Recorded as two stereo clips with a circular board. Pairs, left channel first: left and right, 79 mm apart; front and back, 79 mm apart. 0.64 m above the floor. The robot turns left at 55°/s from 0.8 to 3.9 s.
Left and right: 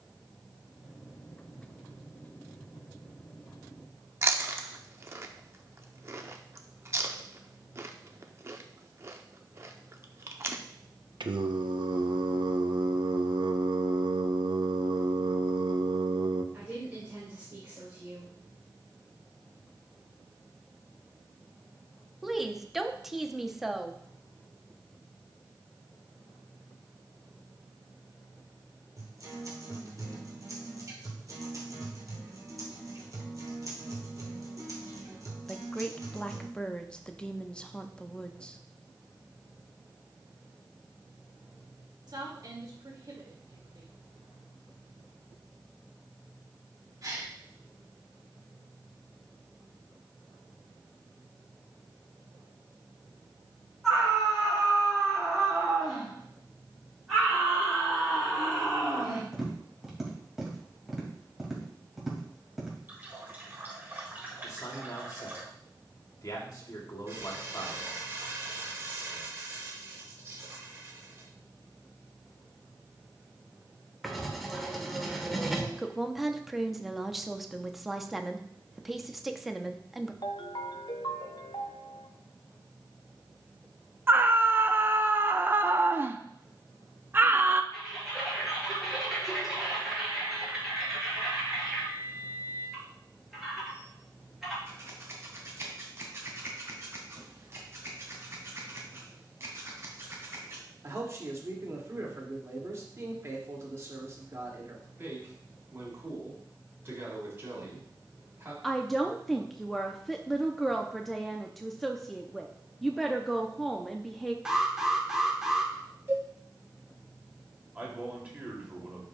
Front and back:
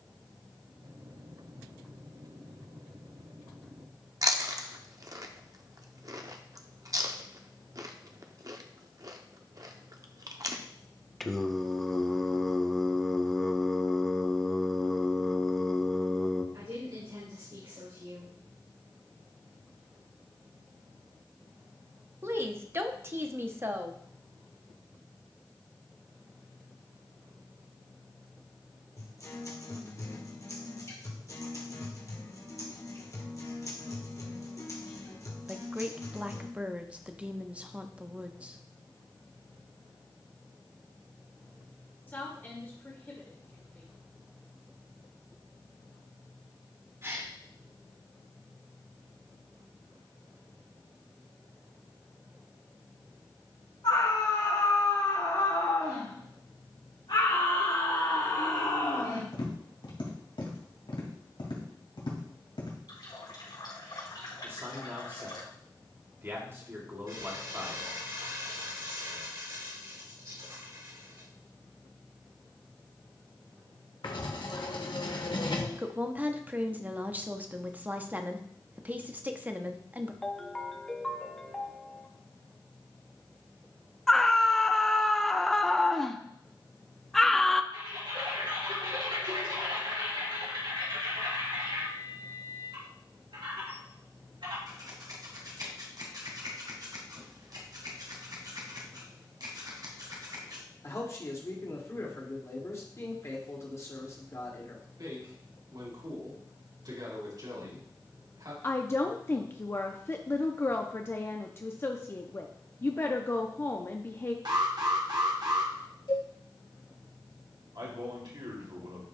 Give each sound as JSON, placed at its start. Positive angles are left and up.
{"t": 4.2, "sound": "chewing", "azimuth_deg": -140, "distance_m": 0.7}
{"t": 11.2, "sound": "singing", "azimuth_deg": -85, "distance_m": 0.6}
{"t": 16.5, "sound": "a woman speaking", "azimuth_deg": -150, "distance_m": 3.0}
{"t": 22.2, "sound": "a woman speaking", "azimuth_deg": -170, "distance_m": 0.7}
{"t": 29.0, "sound": "a guitar", "azimuth_deg": -45, "distance_m": 2.5}
{"t": 35.5, "sound": "a woman speaking", "azimuth_deg": 145, "distance_m": 0.5}
{"t": 42.1, "sound": "a woman speaking", "azimuth_deg": -60, "distance_m": 1.9}
{"t": 47.0, "sound": "a gasp", "azimuth_deg": -130, "distance_m": 3.0}
{"t": 53.8, "sound": "a scream", "azimuth_deg": 0, "distance_m": 3.5}
{"t": 59.3, "sound": "tapping", "azimuth_deg": -5, "distance_m": 2.0}
{"t": 62.9, "sound": "a running tap", "azimuth_deg": -25, "distance_m": 4.0}
{"t": 64.4, "sound": "a man speaking", "azimuth_deg": 125, "distance_m": 2.5}
{"t": 67.1, "sound": "crumpling", "azimuth_deg": -145, "distance_m": 3.5}
{"t": 74.0, "sound": "writing", "azimuth_deg": 0, "distance_m": 1.2}
{"t": 75.8, "sound": "a woman speaking", "azimuth_deg": -170, "distance_m": 0.6}
{"t": 80.2, "sound": "a ringtone", "azimuth_deg": 80, "distance_m": 0.8}
{"t": 84.1, "sound": "a scream", "azimuth_deg": -80, "distance_m": 0.5}
{"t": 87.7, "sound": "typing on a keyboard", "azimuth_deg": 180, "distance_m": 4.0}
{"t": 94.7, "sound": "scissors", "azimuth_deg": -145, "distance_m": 1.8}
{"t": 100.8, "sound": "a man speaking", "azimuth_deg": -45, "distance_m": 2.0}
{"t": 105.0, "sound": "a man speaking", "azimuth_deg": -150, "distance_m": 4.5}
{"t": 108.6, "sound": "a woman speaking", "azimuth_deg": 5, "distance_m": 0.6}
{"t": 114.5, "sound": "an alarm", "azimuth_deg": -170, "distance_m": 1.3}
{"t": 116.1, "sound": "a cowbell", "azimuth_deg": -30, "distance_m": 1.9}
{"t": 117.8, "sound": "a man speaking", "azimuth_deg": -160, "distance_m": 2.5}